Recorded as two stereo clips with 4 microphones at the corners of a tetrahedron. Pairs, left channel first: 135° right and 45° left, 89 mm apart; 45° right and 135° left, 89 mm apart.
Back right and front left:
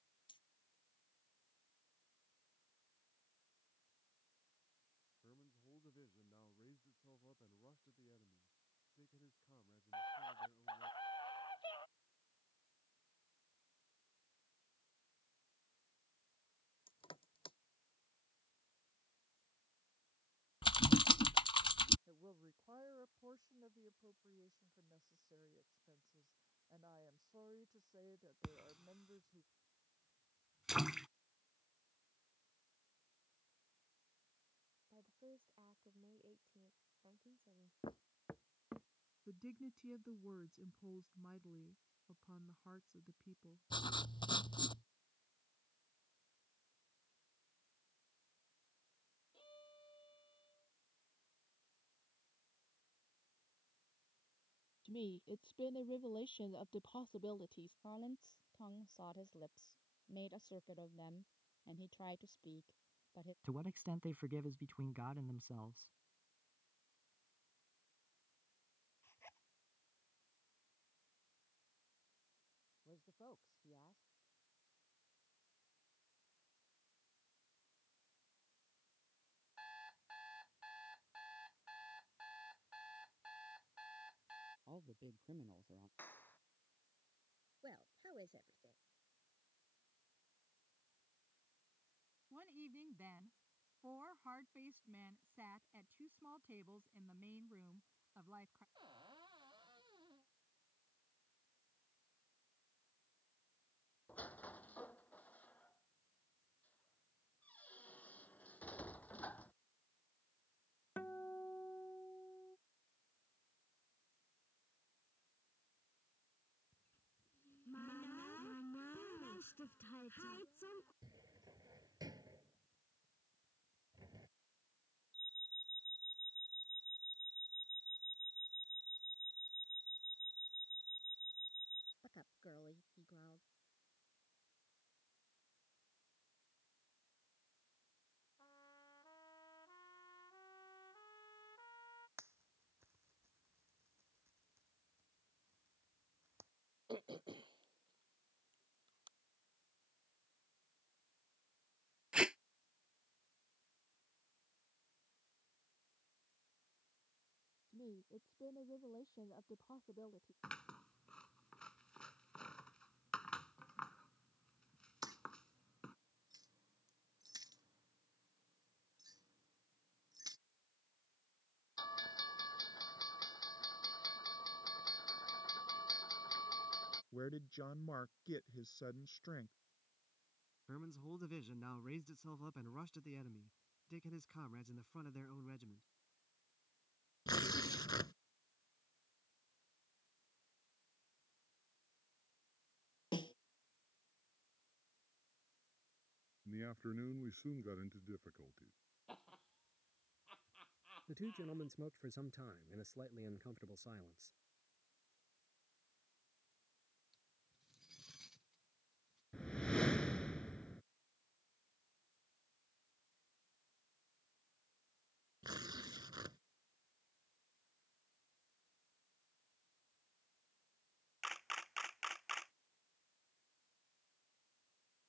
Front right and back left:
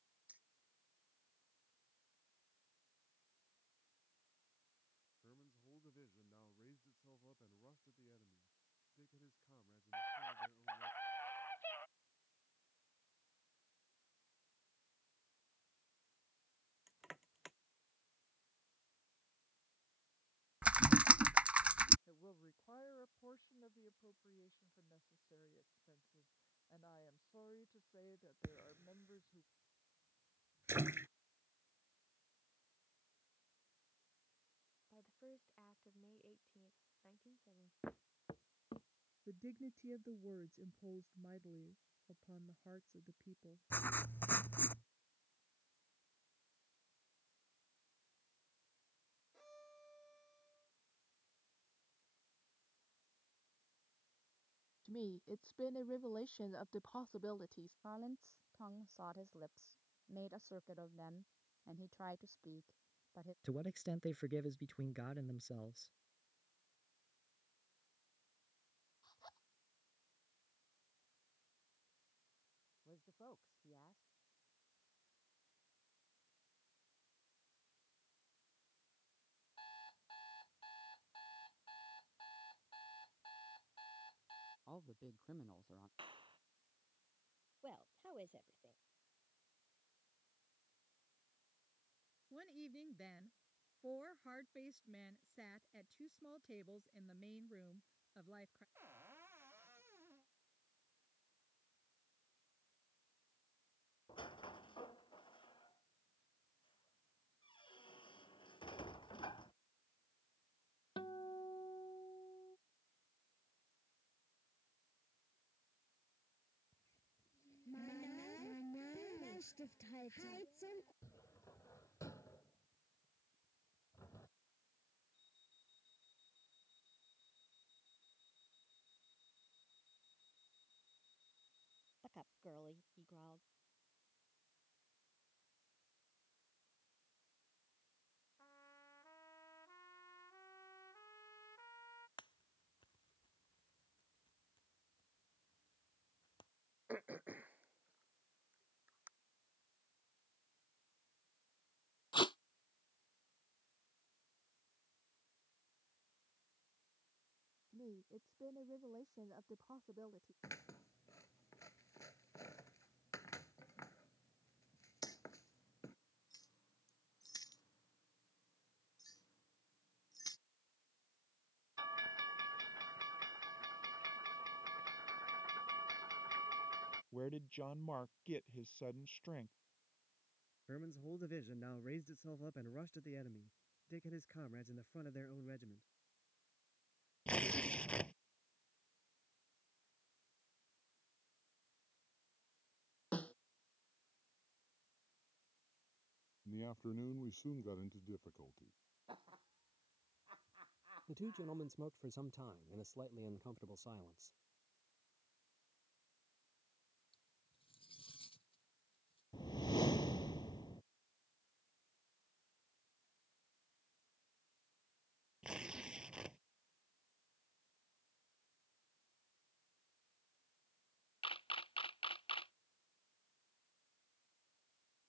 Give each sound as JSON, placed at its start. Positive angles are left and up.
{"t": 0.3, "sound": "keys jangling", "azimuth_deg": -150}
{"t": 5.2, "sound": "a man speaking", "azimuth_deg": -100}
{"t": 9.9, "sound": "a scream", "azimuth_deg": -110}
{"t": 16.9, "sound": "crushing", "azimuth_deg": -135}
{"t": 20.6, "sound": "typing on a keyboard", "azimuth_deg": -150}
{"t": 22.1, "sound": "a woman speaking", "azimuth_deg": 5}
{"t": 28.4, "sound": "a splash", "azimuth_deg": 125}
{"t": 34.9, "sound": "a woman speaking", "azimuth_deg": 35}
{"t": 37.8, "sound": "footsteps", "azimuth_deg": -125}
{"t": 39.3, "sound": "a woman speaking", "azimuth_deg": 125}
{"t": 43.7, "sound": "writing", "azimuth_deg": -110}
{"t": 49.3, "sound": "a violin", "azimuth_deg": -130}
{"t": 54.9, "sound": "a woman speaking", "azimuth_deg": -120}
{"t": 57.8, "sound": "a woman speaking", "azimuth_deg": -165}
{"t": 63.4, "sound": "a man speaking", "azimuth_deg": 45}
{"t": 69.0, "sound": "a zipper", "azimuth_deg": -75}
{"t": 72.8, "sound": "a man speaking", "azimuth_deg": -95}
{"t": 79.6, "sound": "an alarm clock", "azimuth_deg": -35}
{"t": 84.7, "sound": "a man speaking", "azimuth_deg": 40}
{"t": 86.0, "sound": "a clap", "azimuth_deg": 155}
{"t": 87.6, "sound": "a woman speaking", "azimuth_deg": 65}
{"t": 92.3, "sound": "a woman speaking", "azimuth_deg": 60}
{"t": 98.8, "sound": "a cupboard door", "azimuth_deg": 75}
{"t": 104.1, "sound": "a squeak", "azimuth_deg": -65}
{"t": 111.0, "sound": "a guitar", "azimuth_deg": -65}
{"t": 116.7, "sound": "a cupboard door", "azimuth_deg": -80}
{"t": 121.0, "sound": "a cupboard door", "azimuth_deg": 10}
{"t": 125.1, "sound": "an alarm", "azimuth_deg": -55}
{"t": 132.0, "sound": "a woman speaking", "azimuth_deg": -130}
{"t": 138.4, "sound": "a trumpet", "azimuth_deg": -95}
{"t": 142.2, "sound": "a pop", "azimuth_deg": -15}
{"t": 146.9, "sound": "throat clearing", "azimuth_deg": 65}
{"t": 152.1, "sound": "tape being pulled", "azimuth_deg": -35}
{"t": 157.7, "sound": "a woman speaking", "azimuth_deg": 180}
{"t": 160.4, "sound": "scissors", "azimuth_deg": -60}
{"t": 165.0, "sound": "keys jangling", "azimuth_deg": 0}
{"t": 171.8, "sound": "a bell", "azimuth_deg": -175}
{"t": 177.1, "sound": "a man speaking", "azimuth_deg": -115}
{"t": 180.7, "sound": "a man speaking", "azimuth_deg": -55}
{"t": 187.3, "sound": "tearing paper", "azimuth_deg": -115}
{"t": 193.1, "sound": "a snare drum", "azimuth_deg": -115}
{"t": 196.4, "sound": "a man speaking", "azimuth_deg": -5}
{"t": 199.1, "sound": "laughter", "azimuth_deg": 140}
{"t": 201.1, "sound": "a man speaking", "azimuth_deg": 95}
{"t": 207.1, "sound": "cutlery clinking", "azimuth_deg": -40}
{"t": 209.3, "sound": "a whoosh", "azimuth_deg": -60}
{"t": 215.4, "sound": "tearing paper", "azimuth_deg": 60}
{"t": 221.2, "sound": "a camera shutter", "azimuth_deg": -45}